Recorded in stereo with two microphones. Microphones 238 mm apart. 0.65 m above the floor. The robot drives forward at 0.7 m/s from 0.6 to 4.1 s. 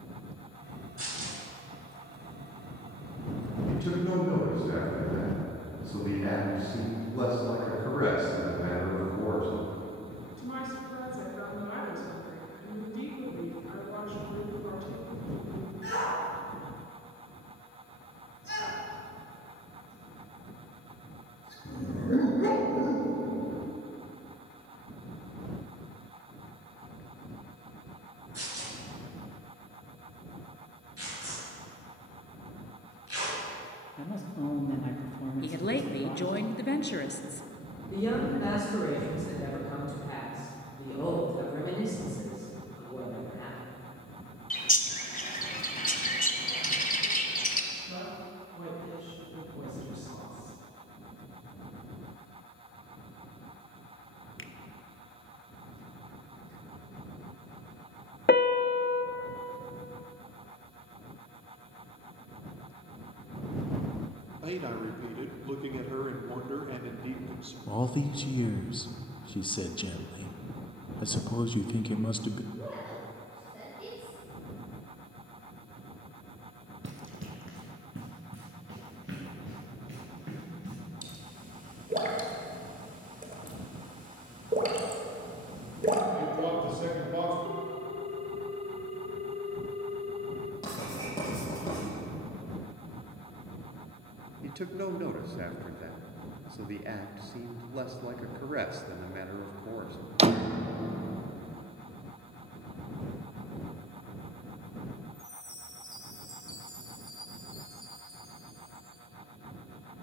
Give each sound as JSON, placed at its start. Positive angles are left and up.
{"t": 1.0, "sound": "tearing paper", "side_deg": -65, "distance_m": 4.0}
{"t": 3.7, "sound": "a man speaking", "side_deg": 20, "distance_m": 5.5}
{"t": 10.4, "sound": "a woman speaking", "side_deg": 60, "distance_m": 4.5}
{"t": 15.8, "sound": "a shout", "side_deg": 50, "distance_m": 3.5}
{"t": 21.6, "sound": "a dog barking", "side_deg": 50, "distance_m": 2.0}
{"t": 28.3, "sound": "tearing paper", "side_deg": -75, "distance_m": 6.0}
{"t": 34.0, "sound": "a man speaking", "side_deg": 30, "distance_m": 0.9}
{"t": 35.4, "sound": "a woman speaking", "side_deg": 45, "distance_m": 0.8}
{"t": 37.9, "sound": "a man speaking", "side_deg": 15, "distance_m": 2.5}
{"t": 44.5, "sound": "a bird", "side_deg": 35, "distance_m": 1.2}
{"t": 47.7, "sound": "a woman speaking", "side_deg": -80, "distance_m": 6.0}
{"t": 54.4, "sound": "a finger snap", "side_deg": 55, "distance_m": 0.7}
{"t": 58.3, "sound": "a piano", "side_deg": 45, "distance_m": 0.6}
{"t": 64.4, "sound": "a man speaking", "side_deg": -25, "distance_m": 1.1}
{"t": 67.7, "sound": "a man speaking", "side_deg": 20, "distance_m": 0.6}
{"t": 72.5, "sound": "a woman speaking", "side_deg": -5, "distance_m": 3.0}
{"t": 76.8, "sound": "running footsteps", "side_deg": -55, "distance_m": 1.1}
{"t": 81.0, "sound": "a pop", "side_deg": -35, "distance_m": 1.6}
{"t": 86.1, "sound": "a man speaking", "side_deg": -40, "distance_m": 3.5}
{"t": 87.5, "sound": "a ringtone", "side_deg": -30, "distance_m": 0.6}
{"t": 90.6, "sound": "writing", "side_deg": 15, "distance_m": 5.5}
{"t": 94.4, "sound": "a man speaking", "side_deg": -40, "distance_m": 0.9}
{"t": 100.2, "sound": "a door slam", "side_deg": -25, "distance_m": 0.6}
{"t": 105.1, "sound": "a chime", "side_deg": 65, "distance_m": 3.0}